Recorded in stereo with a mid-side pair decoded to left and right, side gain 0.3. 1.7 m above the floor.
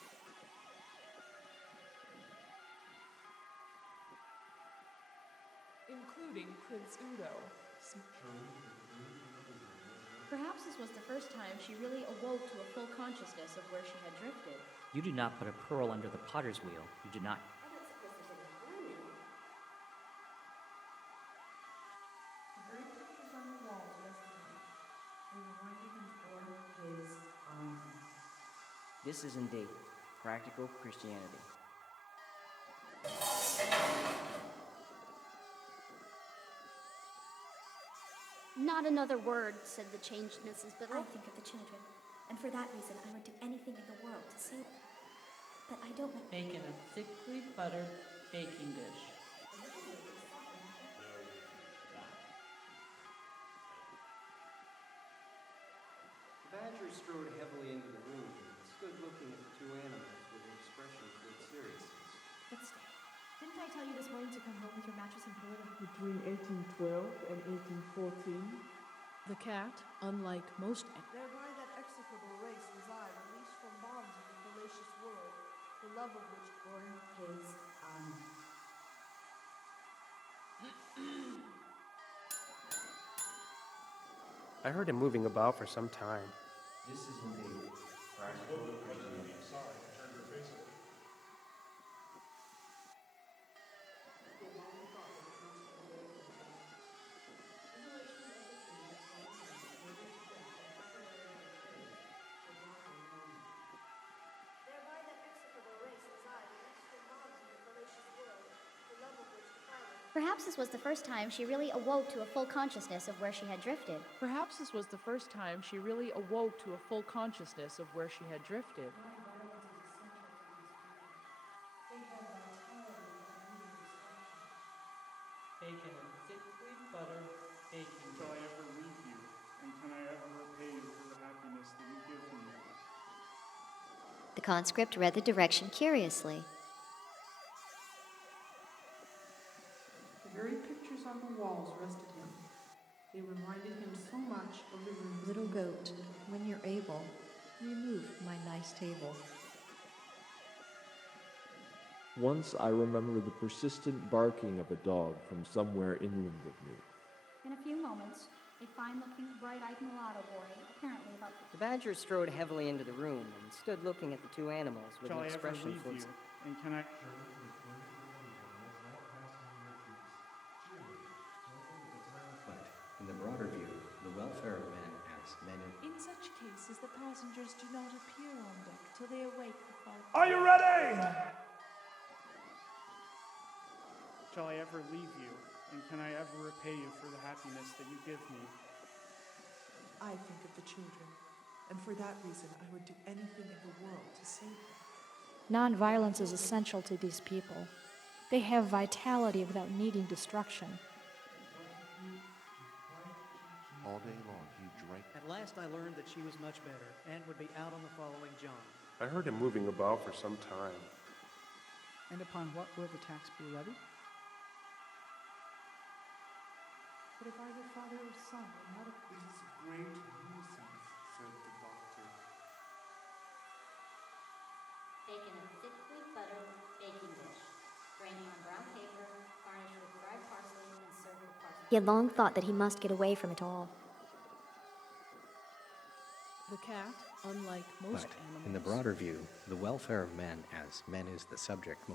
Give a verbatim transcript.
including Prince Udo. Perhaps this was the first time she really awoke to a full consciousness of where she had drifted. You do not put a pearl under the potter's wheel. You do not. This is indeed practical Christianity. Not another word, said the changed Missus Biddle. I think of the children, and for that reason I would do anything in the world to save them. But I don't make... Bacon, a thickly buttered baking dish. The badger strode heavily into the room and stood looking at the two animals with an expression of great seriousness. But stay. Didn't I tell you this morning to come home with your mattress and pillow? Between eighteen twelve and eighteen fourteen, the cat, unlike most... Thereby that execrable race reside, released from bonds of the fallacious world, the love of which born his honor. I heard him moving about for some time. This is indeed practical Christianity. Sorry, I turned your face away. Perhaps this was the first time she really awoke to a full consciousness of where she had drifted. Perhaps this was the first time she really awoke to a full consciousness of where she had drifted. Bacon and thickly buttered baking. Shall I ever leave you, and can I ever repay you for the happiness that you give me? The conscript read the direction curiously. The very pictures on the walls rested him. They reminded him so much of the room. Little goat, when you're able, remove my nice table. Once I remember the persistent barking of a dog from somewhere inland of me. In a few moments, a fine-looking, bright-eyed mulatto boy, apparently about... The badger strode heavily into the room and stood looking at the two animals with Shall an expression... Shall I ever leave you, and can I... But, in the broader view, the welfare of men as men in... In such cases, the passengers do not appear on deck till they awake the following... Are you ready? Shall I ever leave you, and can I ever repay you for the happiness that you give me? I think of the children, and for that reason I would do anything in the world to save them. Non-violence is essential to these people. They have vitality without needing destruction. All day long he drank. At last I learned that she was much better, and would be out on the following John. I heard him moving about for some time. And upon what will the tax be levied? But if I were father or son, and not a... It is a great nuisance, said the doctor. Bacon a thickly buttered baking dish, draining on brown paper, garnished with dried parsley, and served with parsley. He had long thought that he must get away from it all. The cat, unlike most but animals... in the broader view, the welfare of men as men is the subject...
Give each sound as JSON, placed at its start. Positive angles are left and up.
{"t": 5.9, "sound": "a woman speaking", "azimuth_deg": 60, "distance_m": 2.5}
{"t": 8.1, "sound": "a man speaking", "azimuth_deg": -25, "distance_m": 10.0}
{"t": 10.3, "sound": "a woman speaking", "azimuth_deg": -45, "distance_m": 2.5}
{"t": 14.9, "sound": "a man speaking", "azimuth_deg": -40, "distance_m": 1.2}
{"t": 17.6, "sound": "a woman speaking", "azimuth_deg": -65, "distance_m": 4.5}
{"t": 22.6, "sound": "a woman speaking", "azimuth_deg": -10, "distance_m": 8.5}
{"t": 26.2, "sound": "a woman speaking", "azimuth_deg": -70, "distance_m": 7.0}
{"t": 29.0, "sound": "a man speaking", "azimuth_deg": 70, "distance_m": 1.2}
{"t": 33.0, "sound": "dishes clattering", "azimuth_deg": -25, "distance_m": 5.0}
{"t": 38.6, "sound": "a woman speaking", "azimuth_deg": -65, "distance_m": 0.7}
{"t": 40.9, "sound": "a woman speaking", "azimuth_deg": -35, "distance_m": 3.5}
{"t": 46.3, "sound": "a woman speaking", "azimuth_deg": -45, "distance_m": 3.0}
{"t": 49.5, "sound": "a woman speaking", "azimuth_deg": -30, "distance_m": 9.0}
{"t": 51.0, "sound": "a man speaking", "azimuth_deg": 25, "distance_m": 5.5}
{"t": 56.4, "sound": "a man speaking", "azimuth_deg": -40, "distance_m": 4.5}
{"t": 62.5, "sound": "a woman speaking", "azimuth_deg": 40, "distance_m": 3.5}
{"t": 65.8, "sound": "a woman speaking", "azimuth_deg": 30, "distance_m": 1.9}
{"t": 69.3, "sound": "a woman speaking", "azimuth_deg": 5, "distance_m": 1.2}
{"t": 71.1, "sound": "a woman speaking", "azimuth_deg": 30, "distance_m": 3.0}
{"t": 76.6, "sound": "a woman speaking", "azimuth_deg": 5, "distance_m": 6.5}
{"t": 80.6, "sound": "throat clearing", "azimuth_deg": -25, "distance_m": 3.0}
{"t": 82.3, "sound": "a buzzer", "azimuth_deg": -10, "distance_m": 4.0}
{"t": 84.6, "sound": "a man speaking", "azimuth_deg": 20, "distance_m": 0.6}
{"t": 86.8, "sound": "a man speaking", "azimuth_deg": -30, "distance_m": 8.5}
{"t": 88.3, "sound": "a man speaking", "azimuth_deg": 25, "distance_m": 7.5}
{"t": 94.4, "sound": "a woman speaking", "azimuth_deg": 20, "distance_m": 9.0}
{"t": 97.7, "sound": "a woman speaking", "azimuth_deg": -30, "distance_m": 8.0}
{"t": 104.7, "sound": "a woman speaking", "azimuth_deg": 30, "distance_m": 7.0}
{"t": 110.2, "sound": "a woman speaking", "azimuth_deg": -10, "distance_m": 1.5}
{"t": 114.2, "sound": "a woman speaking", "azimuth_deg": 0, "distance_m": 0.7}
{"t": 118.9, "sound": "a woman speaking", "azimuth_deg": -65, "distance_m": 7.5}
{"t": 125.6, "sound": "a woman speaking", "azimuth_deg": 0, "distance_m": 6.0}
{"t": 128.2, "sound": "a man speaking", "azimuth_deg": -60, "distance_m": 3.0}
{"t": 134.4, "sound": "a woman speaking", "azimuth_deg": 65, "distance_m": 0.5}
{"t": 140.2, "sound": "a woman speaking", "azimuth_deg": -35, "distance_m": 5.0}
{"t": 145.2, "sound": "a woman speaking", "azimuth_deg": -25, "distance_m": 2.5}
{"t": 152.2, "sound": "a man speaking", "azimuth_deg": 10, "distance_m": 0.7}
{"t": 157.4, "sound": "a woman speaking", "azimuth_deg": 0, "distance_m": 3.0}
{"t": 161.5, "sound": "a man speaking", "azimuth_deg": 50, "distance_m": 0.7}
{"t": 165.1, "sound": "a man speaking", "azimuth_deg": 65, "distance_m": 1.1}
{"t": 166.9, "sound": "a man speaking", "azimuth_deg": 10, "distance_m": 8.0}
{"t": 172.5, "sound": "a man speaking", "azimuth_deg": 45, "distance_m": 4.0}
{"t": 175.8, "sound": "a woman speaking", "azimuth_deg": 55, "distance_m": 3.0}
{"t": 180.1, "sound": "a shout", "azimuth_deg": -40, "distance_m": 1.1}
{"t": 184.3, "sound": "a man speaking", "azimuth_deg": 30, "distance_m": 1.7}
{"t": 190.0, "sound": "a woman speaking", "azimuth_deg": -60, "distance_m": 2.0}
{"t": 195.5, "sound": "a woman speaking", "azimuth_deg": -40, "distance_m": 0.7}
{"t": 201.5, "sound": "a man speaking", "azimuth_deg": -30, "distance_m": 10.0}
{"t": 203.8, "sound": "a man speaking", "azimuth_deg": -55, "distance_m": 1.0}
{"t": 205.1, "sound": "a man speaking", "azimuth_deg": 40, "distance_m": 1.6}
{"t": 209.0, "sound": "a man speaking", "azimuth_deg": -10, "distance_m": 1.6}
{"t": 212.1, "sound": "a man speaking", "azimuth_deg": 20, "distance_m": 1.0}
{"t": 217.2, "sound": "a woman speaking", "azimuth_deg": -55, "distance_m": 3.0}
{"t": 219.1, "sound": "a man speaking", "azimuth_deg": -50, "distance_m": 4.5}
{"t": 225.1, "sound": "a woman speaking", "azimuth_deg": 65, "distance_m": 5.5}
{"t": 231.7, "sound": "a woman speaking", "azimuth_deg": -5, "distance_m": 0.7}
{"t": 236.5, "sound": "a woman speaking", "azimuth_deg": 50, "distance_m": 1.0}
{"t": 237.9, "sound": "a man speaking", "azimuth_deg": 60, "distance_m": 0.5}